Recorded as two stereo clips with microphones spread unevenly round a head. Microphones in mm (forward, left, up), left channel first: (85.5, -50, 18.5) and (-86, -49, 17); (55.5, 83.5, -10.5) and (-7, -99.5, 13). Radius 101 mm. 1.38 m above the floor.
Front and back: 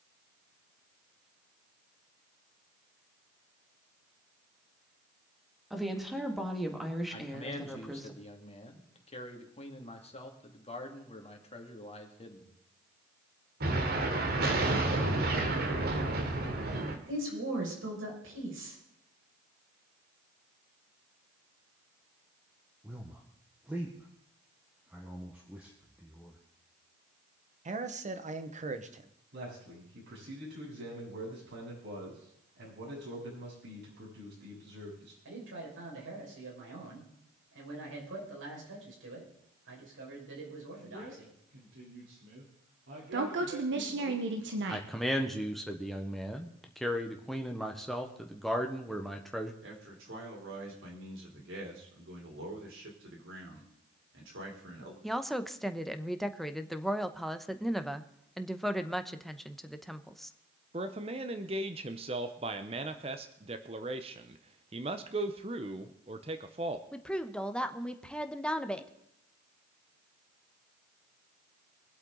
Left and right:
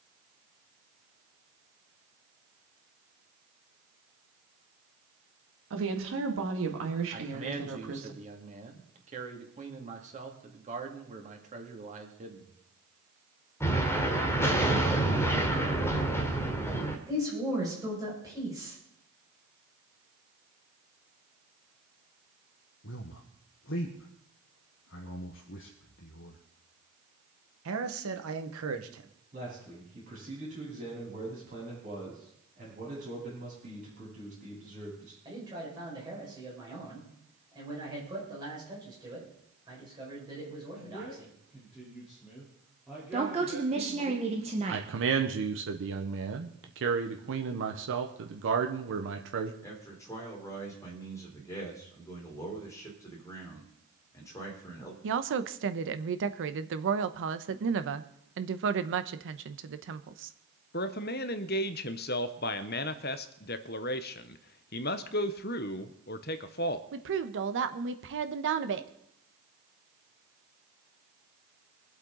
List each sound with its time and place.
5.7 s a woman speaking: 90° right, 2.5 m
7.1 s a man speaking: 55° right, 2.5 m
13.6 s an explosion: 150° left, 1.5 m
17.1 s a woman speaking: straight behind, 6.5 m
22.8 s a man speaking: 95° left, 1.3 m
27.6 s a man speaking: 135° right, 1.4 m
29.3 s a man speaking: 165° right, 10 m
35.2 s a man speaking: straight behind, 5.5 m
40.7 s a man speaking: 165° left, 3.5 m
43.1 s a woman speaking: 170° right, 1.2 m
44.7 s a man speaking: 90° right, 1.2 m
49.6 s a man speaking: 150° left, 3.5 m
55.0 s a woman speaking: 90° right, 1.0 m
60.7 s a man speaking: 115° left, 0.8 m
66.9 s a woman speaking: 85° right, 1.1 m